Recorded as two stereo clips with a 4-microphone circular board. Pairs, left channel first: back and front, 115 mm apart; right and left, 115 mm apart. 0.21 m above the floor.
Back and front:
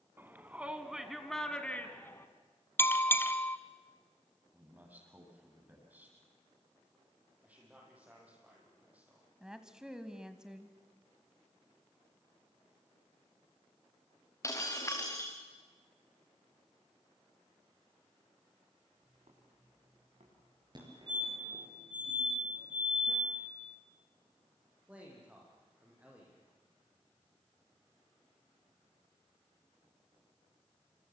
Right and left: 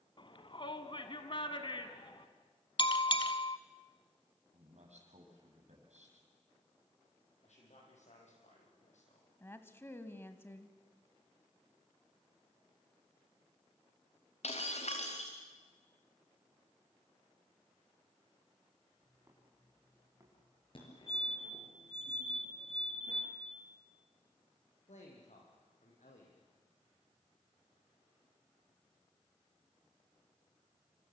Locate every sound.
0.2 s a shout: 65° right, 1.8 m; by 2.3 s 120° right, 1.8 m
2.8 s a bell: 115° right, 0.8 m
4.5 s a man speaking: 75° left, 8 m
7.4 s a man speaking: 80° right, 9 m
9.4 s a woman speaking: 75° right, 1.5 m
14.4 s breaking glass: 115° right, 3.5 m
19.0 s footsteps: 25° left, 7 m
20.8 s a fire alarm: 50° right, 6 m
24.9 s a man speaking: 80° right, 8 m